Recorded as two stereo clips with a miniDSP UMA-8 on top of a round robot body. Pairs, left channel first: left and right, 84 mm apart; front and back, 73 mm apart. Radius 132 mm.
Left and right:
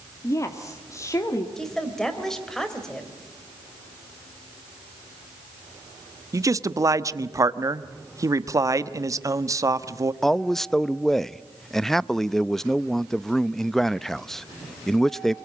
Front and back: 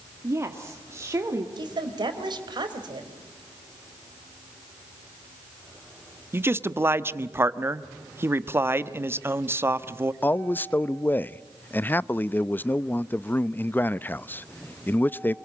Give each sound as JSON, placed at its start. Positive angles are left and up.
{"t": 0.2, "sound": "a woman speaking", "azimuth_deg": 135, "distance_m": 1.8}
{"t": 1.6, "sound": "a woman speaking", "azimuth_deg": 175, "distance_m": 3.5}
{"t": 6.3, "sound": "a man speaking", "azimuth_deg": -130, "distance_m": 1.2}
{"t": 10.2, "sound": "a man speaking", "azimuth_deg": 10, "distance_m": 0.6}